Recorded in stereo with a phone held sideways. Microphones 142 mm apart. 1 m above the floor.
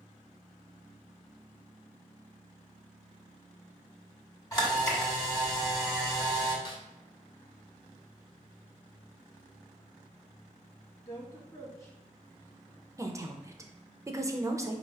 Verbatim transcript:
Don't approach. Can't help it, because he knows I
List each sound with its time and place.
4.5 s a camera shutter: 25° left (ahead or behind), 1.9 m
6.7 s a snare drum: 35° left (ahead or behind), 0.8 m
11.1 s a woman speaking: 20° left (ahead or behind), 1.7 m
13.0 s a woman speaking: 20° right (ahead or behind), 0.7 m